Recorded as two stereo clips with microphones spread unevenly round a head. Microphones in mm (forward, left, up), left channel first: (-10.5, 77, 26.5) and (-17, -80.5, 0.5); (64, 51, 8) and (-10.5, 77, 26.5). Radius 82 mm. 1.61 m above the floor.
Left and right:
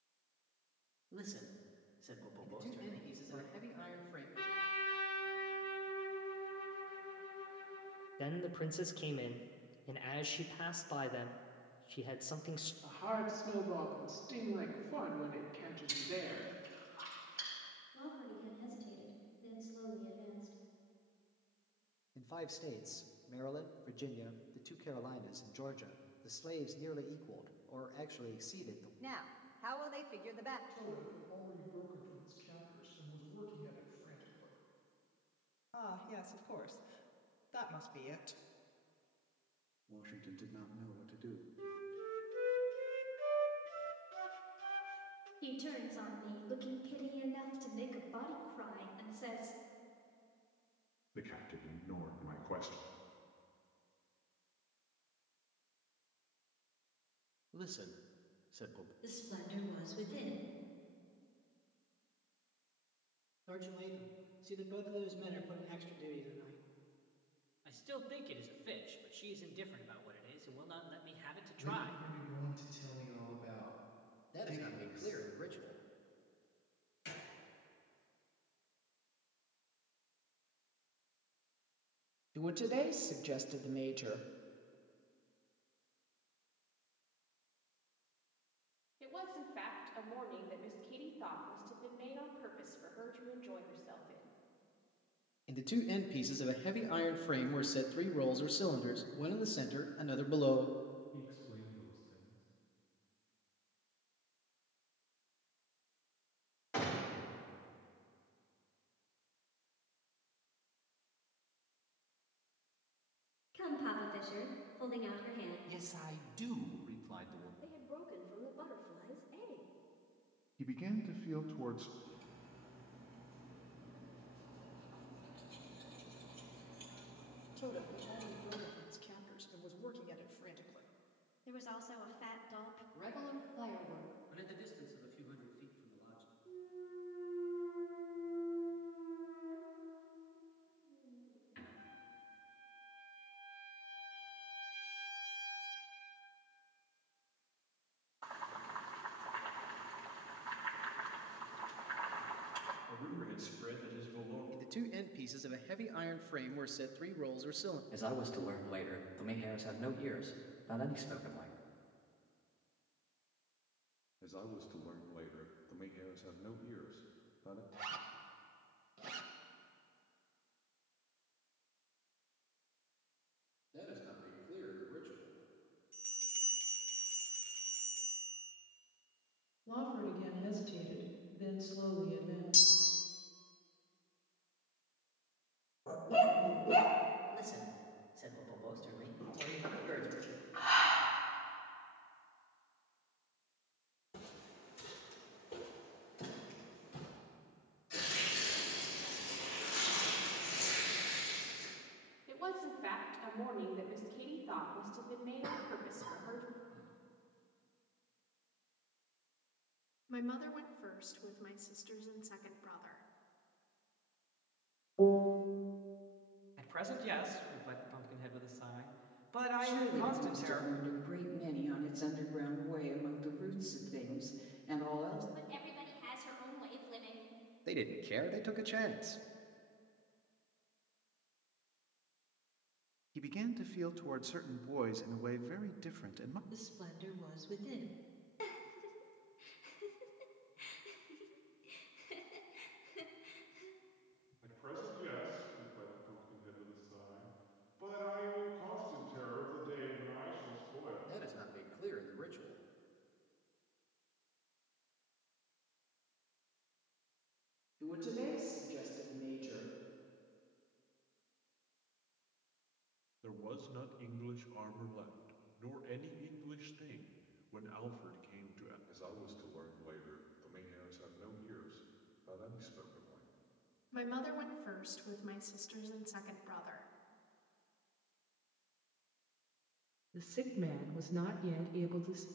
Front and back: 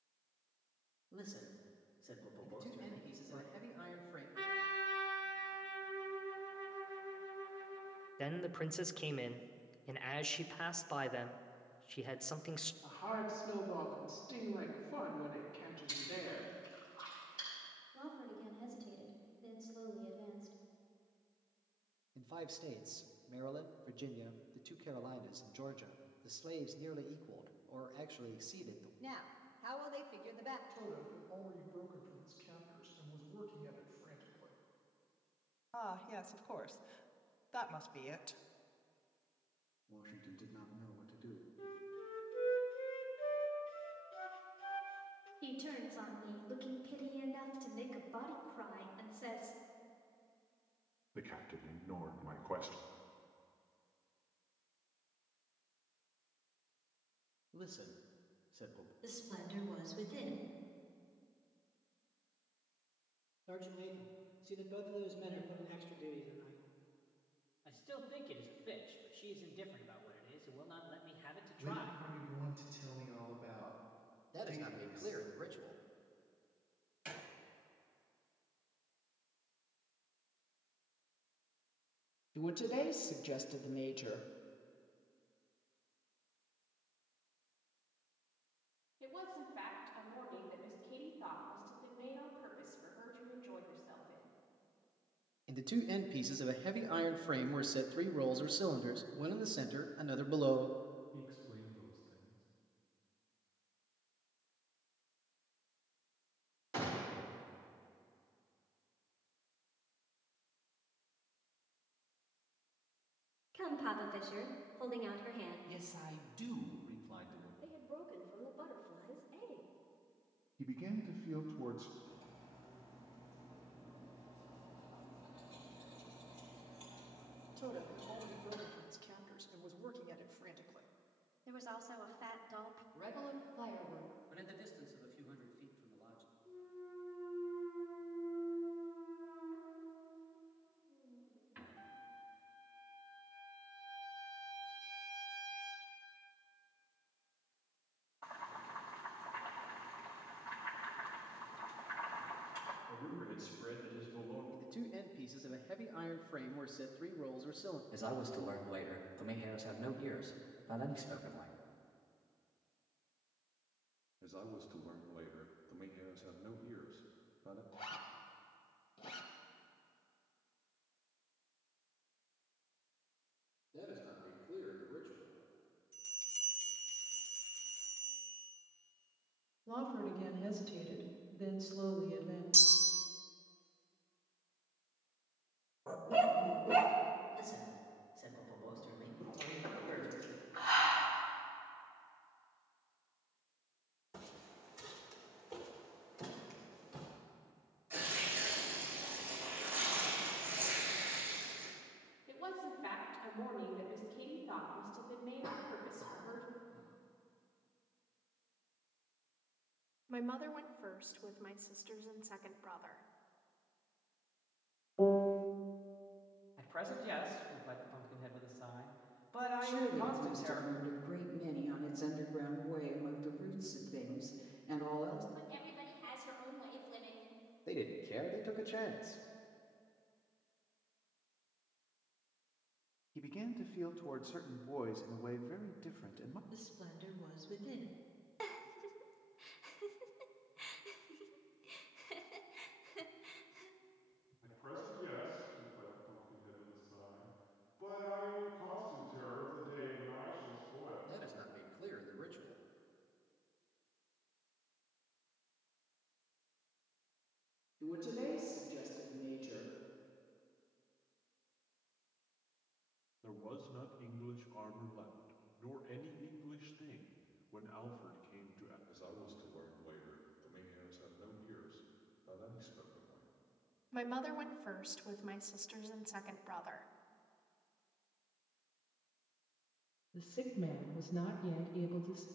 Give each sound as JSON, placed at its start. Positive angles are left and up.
{"t": 1.1, "sound": "a man speaking", "azimuth_deg": -145, "distance_m": 2.0}
{"t": 2.4, "sound": "a man speaking", "azimuth_deg": 170, "distance_m": 2.0}
{"t": 4.3, "sound": "a trumpet", "azimuth_deg": 140, "distance_m": 1.7}
{"t": 8.2, "sound": "a man speaking", "azimuth_deg": 75, "distance_m": 0.6}
{"t": 12.8, "sound": "a woman speaking", "azimuth_deg": -160, "distance_m": 3.0}
{"t": 15.9, "sound": "chewing", "azimuth_deg": -170, "distance_m": 5.0}
{"t": 17.9, "sound": "a woman speaking", "azimuth_deg": 125, "distance_m": 2.5}
{"t": 22.1, "sound": "a man speaking", "azimuth_deg": 155, "distance_m": 0.7}
{"t": 29.0, "sound": "a woman speaking", "azimuth_deg": -170, "distance_m": 0.8}
{"t": 30.7, "sound": "a woman speaking", "azimuth_deg": 125, "distance_m": 2.5}
{"t": 35.7, "sound": "a woman speaking", "azimuth_deg": 65, "distance_m": 0.8}
{"t": 39.9, "sound": "a man speaking", "azimuth_deg": -145, "distance_m": 2.0}
{"t": 41.6, "sound": "a flute", "azimuth_deg": -80, "distance_m": 1.4}
{"t": 45.4, "sound": "a woman speaking", "azimuth_deg": 155, "distance_m": 4.0}
{"t": 51.1, "sound": "a man speaking", "azimuth_deg": 95, "distance_m": 0.9}
{"t": 57.5, "sound": "a man speaking", "azimuth_deg": -150, "distance_m": 0.6}
{"t": 59.0, "sound": "a woman speaking", "azimuth_deg": 125, "distance_m": 4.5}
{"t": 63.5, "sound": "a man speaking", "azimuth_deg": -160, "distance_m": 2.5}
{"t": 67.7, "sound": "a man speaking", "azimuth_deg": -105, "distance_m": 1.4}
{"t": 71.6, "sound": "a man speaking", "azimuth_deg": 105, "distance_m": 5.5}
{"t": 74.3, "sound": "a man speaking", "azimuth_deg": 120, "distance_m": 1.5}
{"t": 77.0, "sound": "a gunshot", "azimuth_deg": 100, "distance_m": 1.6}
{"t": 82.3, "sound": "a woman speaking", "azimuth_deg": -30, "distance_m": 0.7}
{"t": 89.0, "sound": "a woman speaking", "azimuth_deg": 180, "distance_m": 4.0}
{"t": 95.5, "sound": "a man speaking", "azimuth_deg": 145, "distance_m": 0.7}
{"t": 101.1, "sound": "a man speaking", "azimuth_deg": 135, "distance_m": 2.0}
{"t": 106.7, "sound": "a gunshot", "azimuth_deg": 165, "distance_m": 3.5}
{"t": 113.5, "sound": "a woman speaking", "azimuth_deg": 110, "distance_m": 1.4}
{"t": 115.7, "sound": "a man speaking", "azimuth_deg": -165, "distance_m": 1.1}
{"t": 117.6, "sound": "a woman speaking", "azimuth_deg": 160, "distance_m": 3.0}
{"t": 120.6, "sound": "a man speaking", "azimuth_deg": 175, "distance_m": 0.6}
{"t": 122.0, "sound": "cutlery clinking", "azimuth_deg": -155, "distance_m": 4.0}
{"t": 127.6, "sound": "a woman speaking", "azimuth_deg": 140, "distance_m": 1.3}
{"t": 131.5, "sound": "a woman speaking", "azimuth_deg": 130, "distance_m": 1.2}
{"t": 132.9, "sound": "a woman speaking", "azimuth_deg": 155, "distance_m": 2.0}
{"t": 134.3, "sound": "a man speaking", "azimuth_deg": 115, "distance_m": 3.5}
{"t": 136.4, "sound": "a clunk", "azimuth_deg": 105, "distance_m": 3.5}
{"t": 141.8, "sound": "a trumpet", "azimuth_deg": 135, "distance_m": 4.0}
{"t": 148.2, "sound": "boiling", "azimuth_deg": -155, "distance_m": 1.9}
{"t": 152.9, "sound": "a man speaking", "azimuth_deg": -145, "distance_m": 3.0}
{"t": 154.5, "sound": "a man speaking", "azimuth_deg": -120, "distance_m": 0.6}
{"t": 157.9, "sound": "a man speaking", "azimuth_deg": 170, "distance_m": 1.8}
{"t": 164.2, "sound": "a man speaking", "azimuth_deg": 150, "distance_m": 0.8}
{"t": 167.7, "sound": "a zipper", "azimuth_deg": -50, "distance_m": 1.1}
{"t": 173.7, "sound": "a man speaking", "azimuth_deg": -155, "distance_m": 4.0}
{"t": 175.9, "sound": "a bell", "azimuth_deg": -170, "distance_m": 3.5}
{"t": 179.7, "sound": "a woman speaking", "azimuth_deg": 125, "distance_m": 2.5}
{"t": 182.5, "sound": "a bell", "azimuth_deg": 110, "distance_m": 0.6}
{"t": 185.9, "sound": "a dog barking", "azimuth_deg": 115, "distance_m": 1.6}
{"t": 187.3, "sound": "a man speaking", "azimuth_deg": -170, "distance_m": 4.5}
{"t": 189.2, "sound": "a pop", "azimuth_deg": 170, "distance_m": 4.0}
{"t": 194.1, "sound": "footsteps", "azimuth_deg": 130, "distance_m": 4.0}
{"t": 197.9, "sound": "tearing paper", "azimuth_deg": 100, "distance_m": 5.5}
{"t": 202.3, "sound": "a woman speaking", "azimuth_deg": -160, "distance_m": 3.5}
{"t": 205.4, "sound": "a cough", "azimuth_deg": -140, "distance_m": 1.0}
{"t": 210.1, "sound": "a woman speaking", "azimuth_deg": 95, "distance_m": 0.9}
{"t": 215.0, "sound": "a piano", "azimuth_deg": 50, "distance_m": 0.8}
{"t": 216.6, "sound": "a man speaking", "azimuth_deg": -120, "distance_m": 1.4}
{"t": 219.6, "sound": "a woman speaking", "azimuth_deg": 180, "distance_m": 3.0}
{"t": 225.3, "sound": "a woman speaking", "azimuth_deg": 180, "distance_m": 4.0}
{"t": 227.7, "sound": "a man speaking", "azimuth_deg": -80, "distance_m": 0.6}
{"t": 233.2, "sound": "a man speaking", "azimuth_deg": -90, "distance_m": 0.6}
{"t": 236.5, "sound": "a woman speaking", "azimuth_deg": -165, "distance_m": 1.7}
{"t": 238.4, "sound": "a giggle", "azimuth_deg": 80, "distance_m": 0.8}
{"t": 244.4, "sound": "a man speaking", "azimuth_deg": -140, "distance_m": 4.5}
{"t": 251.1, "sound": "a man speaking", "azimuth_deg": 160, "distance_m": 2.0}
{"t": 257.8, "sound": "a woman speaking", "azimuth_deg": -170, "distance_m": 3.0}
{"t": 263.2, "sound": "a man speaking", "azimuth_deg": -115, "distance_m": 1.1}
{"t": 268.9, "sound": "a man speaking", "azimuth_deg": -160, "distance_m": 3.5}
{"t": 273.9, "sound": "a woman speaking", "azimuth_deg": 80, "distance_m": 0.9}
{"t": 280.1, "sound": "a woman speaking", "azimuth_deg": -55, "distance_m": 0.9}